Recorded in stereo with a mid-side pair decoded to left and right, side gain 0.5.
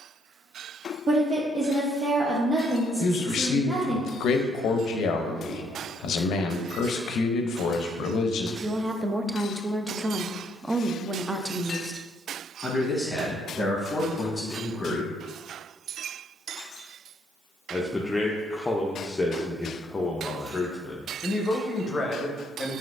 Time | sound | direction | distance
1.1 | a woman speaking | 40° right | 0.9 m
3.0 | a man speaking | 70° left | 0.5 m
8.6 | a woman speaking | 10° right | 0.5 m
12.6 | a man speaking | 25° left | 1.1 m
17.7 | a man speaking | 20° left | 0.5 m
21.2 | a man speaking | 30° left | 0.9 m